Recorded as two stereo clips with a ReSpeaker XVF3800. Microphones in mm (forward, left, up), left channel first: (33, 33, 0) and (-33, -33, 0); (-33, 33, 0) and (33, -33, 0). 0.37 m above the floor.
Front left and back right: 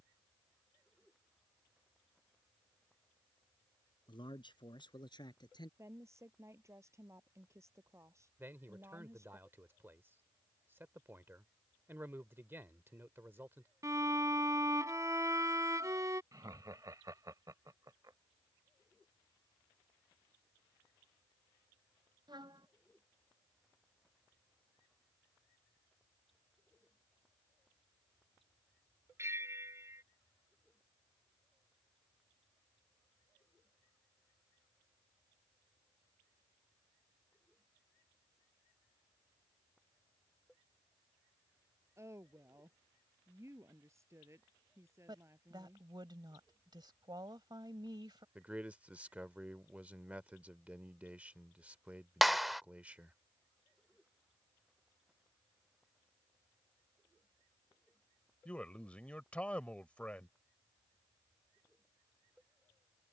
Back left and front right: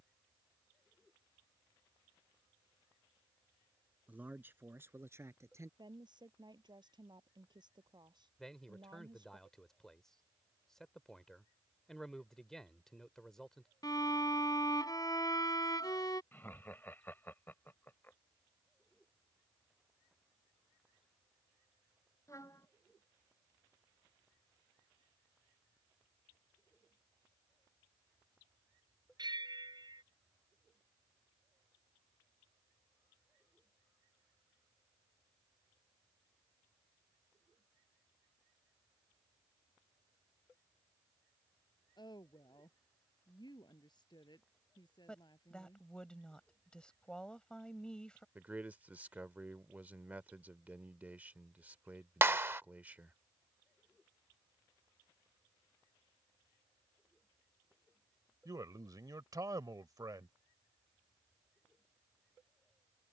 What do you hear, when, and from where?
4.1 s a man speaking: 25° left; by 5.7 s 10° left
5.8 s a woman speaking: 80° right
8.4 s a man speaking: 150° right
13.8 s a violin: 175° left
16.3 s laughter: 165° right
22.3 s a trumpet: 170° right
29.2 s a bell: 75° right
42.0 s a woman speaking: 170° left
45.1 s a woman speaking: 145° right
48.4 s a man speaking: 85° right
52.2 s a clap: 45° right
58.5 s a man speaking: 25° right